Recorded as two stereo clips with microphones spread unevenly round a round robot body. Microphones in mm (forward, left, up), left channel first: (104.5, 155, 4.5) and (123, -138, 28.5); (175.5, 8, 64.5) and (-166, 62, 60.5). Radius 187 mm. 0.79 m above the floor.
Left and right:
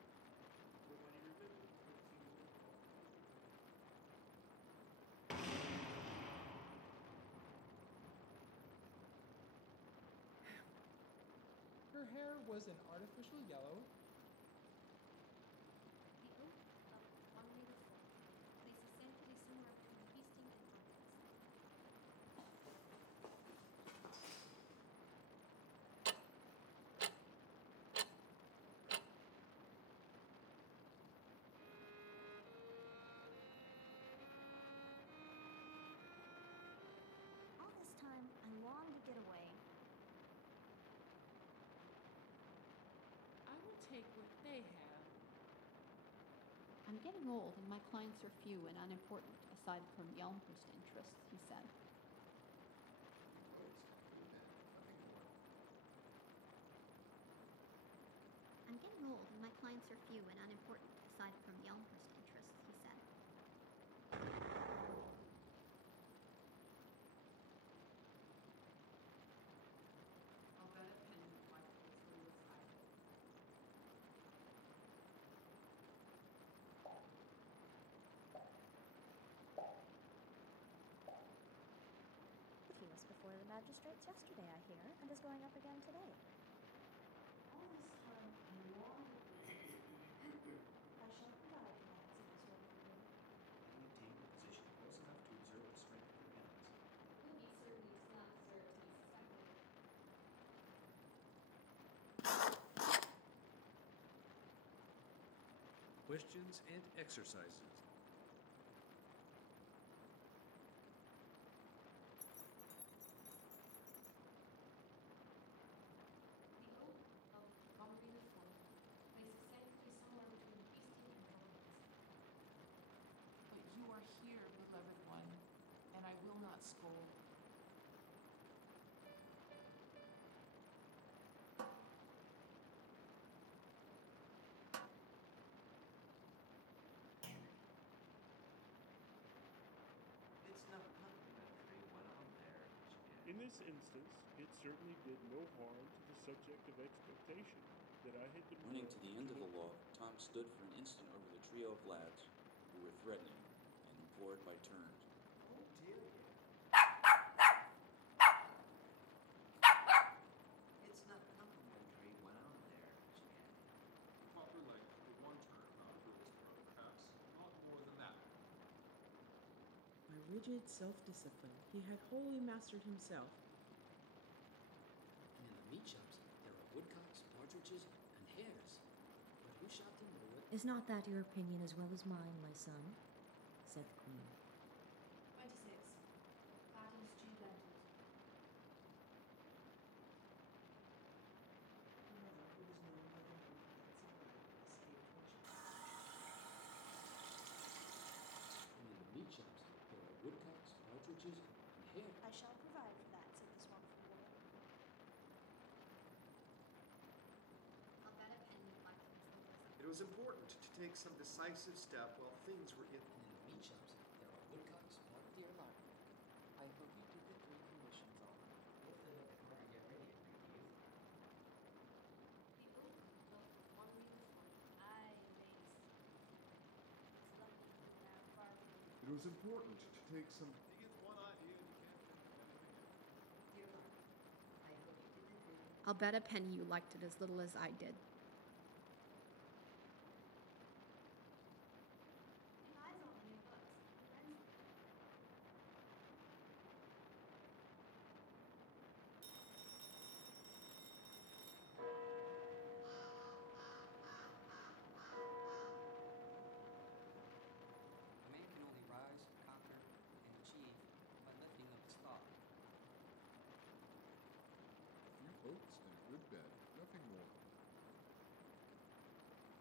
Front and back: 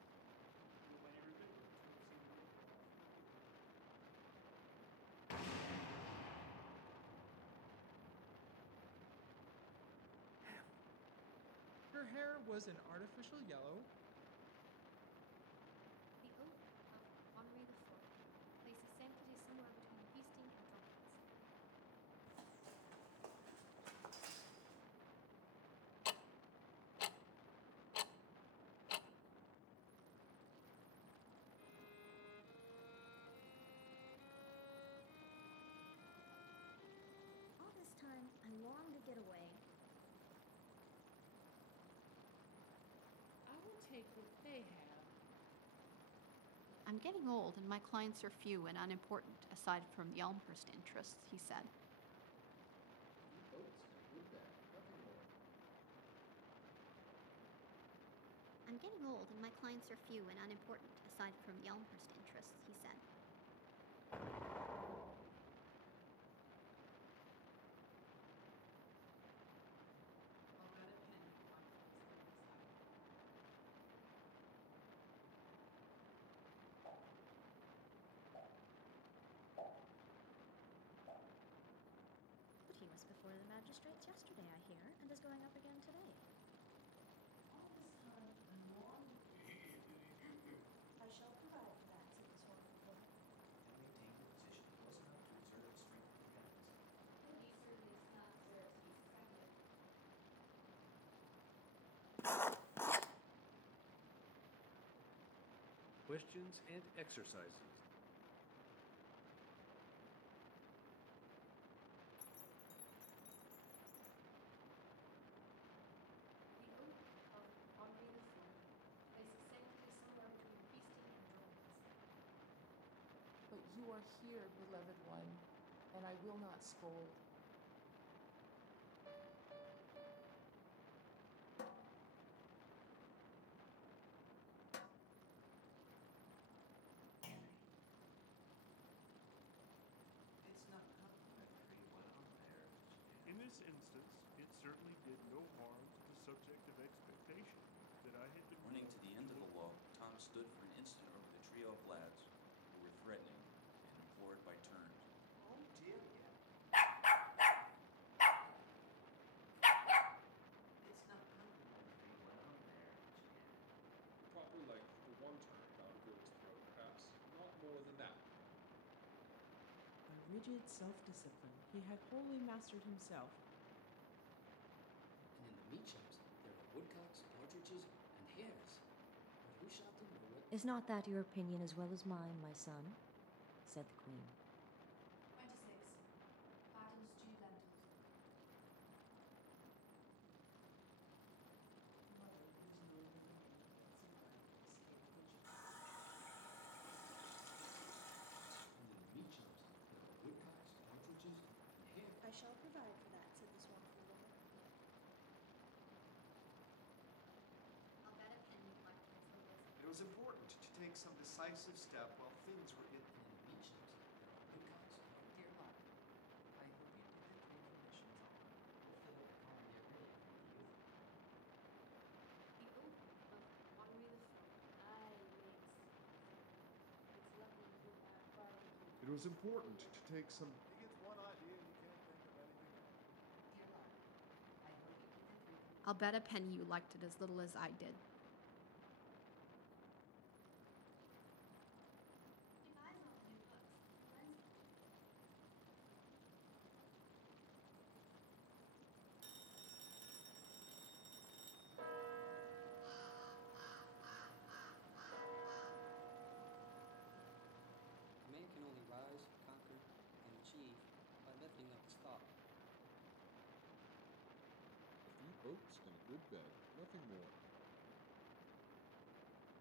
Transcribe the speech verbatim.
Her hair was an artificial yellow. The oak on May the fourth places centuries similar between feasting and drunkenness. All this time, I longed to get away. Take what they have. I'm getting old and my clients are few and unimportant aside from the Elmhurst interests, he said. I'm getting old and my clients are few and unimportant aside from the Elmhurst interests, he said. He was before the magistrates yesterday, I hear, and is going up again today. All this time, I'm long. I shall provide clients in this wonderful. I maintain the position close enough to exert its strength and balance. To be certain it's not served to be suspected. Questions and exercises. You are here, beloved one, and I will not scold. It's not complimentary when I'm there. In this instance, it certainly did no harm to the subject of expectation that I had been running to the end of the law. Tom stood for an instant over the trio of lads who were threatening and implored by turns. Oh dear. It's not complimentary when I'm there, Jan. The proper length for one turn out of Bill's throat, perhaps not more than that. By rigid self-discipline, he had wholly mastered himself. And in the meat shops, there are woodcocks, partridges, and hares. But who shot them or what? Is not that your opinion as well as mine, my son? Said the Queen. Twenty-six. Fatting stewed lentils. And in the meat shops, there are woodcocks, partridges, and hares. I shall provide for that, said this wonderful woman. It was important to take some decisive step while things were in the meat shops. There are woodcocks. Dear Locke, I hope you did the three conditions on. Hopefully they can hard to get rid of you. People look on me with eye makes. It was important to take some. He gets one idea you can't put. Dear Locke, I hope you did the three. I'll bet a penny you liked it as little as I did. Conquer, and achieve by lifting up his thought. A few oats and a good bed, nothing more.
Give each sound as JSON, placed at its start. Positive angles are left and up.
{"t": 0.8, "sound": "a man speaking", "azimuth_deg": -170, "distance_m": 2.5}
{"t": 5.3, "sound": "an explosion", "azimuth_deg": 0, "distance_m": 6.0}
{"t": 10.4, "sound": "whispering", "azimuth_deg": -110, "distance_m": 0.5}
{"t": 11.9, "sound": "a woman speaking", "azimuth_deg": 150, "distance_m": 0.9}
{"t": 16.2, "sound": "a woman speaking", "azimuth_deg": 135, "distance_m": 1.7}
{"t": 22.3, "sound": "running footsteps", "azimuth_deg": -170, "distance_m": 3.0}
{"t": 26.1, "sound": "ticking", "azimuth_deg": -35, "distance_m": 0.5}
{"t": 31.6, "sound": "a violin", "azimuth_deg": -50, "distance_m": 1.3}
{"t": 37.6, "sound": "a woman speaking", "azimuth_deg": -65, "distance_m": 1.0}
{"t": 43.5, "sound": "a woman speaking", "azimuth_deg": 50, "distance_m": 1.7}
{"t": 46.9, "sound": "a woman speaking", "azimuth_deg": 160, "distance_m": 0.5}
{"t": 53.2, "sound": "a man speaking", "azimuth_deg": -85, "distance_m": 2.5}
{"t": 58.7, "sound": "a woman speaking", "azimuth_deg": -135, "distance_m": 0.5}
{"t": 64.1, "sound": "an explosion", "azimuth_deg": -90, "distance_m": 0.5}
{"t": 70.5, "sound": "a woman speaking", "azimuth_deg": 0, "distance_m": 9.0}
{"t": 76.8, "sound": "a pop", "azimuth_deg": 10, "distance_m": 5.5}
{"t": 82.7, "sound": "a woman speaking", "azimuth_deg": -5, "distance_m": 0.7}
{"t": 87.5, "sound": "a woman speaking", "azimuth_deg": 0, "distance_m": 6.5}
{"t": 89.3, "sound": "laughter", "azimuth_deg": 20, "distance_m": 6.0}
{"t": 91.0, "sound": "a woman speaking", "azimuth_deg": 180, "distance_m": 3.5}
{"t": 93.6, "sound": "a man speaking", "azimuth_deg": 10, "distance_m": 6.5}
{"t": 97.2, "sound": "a woman speaking", "azimuth_deg": 20, "distance_m": 5.5}
{"t": 102.2, "sound": "writing", "azimuth_deg": 75, "distance_m": 0.8}
{"t": 106.1, "sound": "a man speaking", "azimuth_deg": 75, "distance_m": 0.9}
{"t": 112.2, "sound": "keys jangling", "azimuth_deg": 30, "distance_m": 1.0}
{"t": 116.6, "sound": "a woman speaking", "azimuth_deg": 130, "distance_m": 4.5}
{"t": 123.5, "sound": "a woman speaking", "azimuth_deg": -110, "distance_m": 1.2}
{"t": 129.1, "sound": "a piano", "azimuth_deg": -120, "distance_m": 0.9}
{"t": 131.6, "sound": "a cupboard door", "azimuth_deg": -60, "distance_m": 0.6}
{"t": 137.2, "sound": "a clunk", "azimuth_deg": -40, "distance_m": 3.5}
{"t": 140.4, "sound": "a man speaking", "azimuth_deg": 5, "distance_m": 6.0}
{"t": 143.2, "sound": "a man speaking", "azimuth_deg": -20, "distance_m": 0.9}
{"t": 148.6, "sound": "a man speaking", "azimuth_deg": -15, "distance_m": 1.7}
{"t": 155.4, "sound": "a man speaking", "azimuth_deg": 150, "distance_m": 3.0}
{"t": 156.7, "sound": "a dog barking", "azimuth_deg": 60, "distance_m": 0.8}
{"t": 160.8, "sound": "a man speaking", "azimuth_deg": 5, "distance_m": 7.5}
{"t": 164.2, "sound": "a man speaking", "azimuth_deg": -130, "distance_m": 2.0}
{"t": 170.1, "sound": "a woman speaking", "azimuth_deg": -40, "distance_m": 0.8}
{"t": 175.3, "sound": "a man speaking", "azimuth_deg": 55, "distance_m": 2.5}
{"t": 180.5, "sound": "a woman speaking", "azimuth_deg": -105, "distance_m": 0.5}
{"t": 185.4, "sound": "a woman speaking", "azimuth_deg": -20, "distance_m": 8.5}
{"t": 192.1, "sound": "a woman speaking", "azimuth_deg": -20, "distance_m": 9.5}
{"t": 195.4, "sound": "a running tap", "azimuth_deg": -90, "distance_m": 2.0}
{"t": 198.8, "sound": "a man speaking", "azimuth_deg": 25, "distance_m": 1.9}
{"t": 202.2, "sound": "a woman speaking", "azimuth_deg": 110, "distance_m": 2.0}
{"t": 208.0, "sound": "a woman speaking", "azimuth_deg": -55, "distance_m": 4.5}
{"t": 209.8, "sound": "a man speaking", "azimuth_deg": -45, "distance_m": 1.9}
{"t": 213.1, "sound": "a man speaking", "azimuth_deg": 5, "distance_m": 5.0}
{"t": 215.3, "sound": "a woman speaking", "azimuth_deg": -10, "distance_m": 1.8}
{"t": 218.8, "sound": "a man speaking", "azimuth_deg": -35, "distance_m": 7.5}
{"t": 222.6, "sound": "a woman speaking", "azimuth_deg": 130, "distance_m": 3.0}
{"t": 224.8, "sound": "a woman speaking", "azimuth_deg": -85, "distance_m": 2.5}
{"t": 229.0, "sound": "a man speaking", "azimuth_deg": -140, "distance_m": 0.6}
{"t": 230.7, "sound": "a man speaking", "azimuth_deg": 75, "distance_m": 2.0}
{"t": 233.5, "sound": "a woman speaking", "azimuth_deg": -35, "distance_m": 7.5}
{"t": 235.8, "sound": "a woman speaking", "azimuth_deg": -40, "distance_m": 0.5}
{"t": 242.6, "sound": "a woman speaking", "azimuth_deg": 10, "distance_m": 8.0}
{"t": 249.2, "sound": "a phone ringing", "azimuth_deg": -130, "distance_m": 1.8}
{"t": 251.7, "sound": "a bell", "azimuth_deg": -145, "distance_m": 2.0}
{"t": 258.2, "sound": "a man speaking", "azimuth_deg": -115, "distance_m": 1.4}
{"t": 265.1, "sound": "a man speaking", "azimuth_deg": 115, "distance_m": 0.9}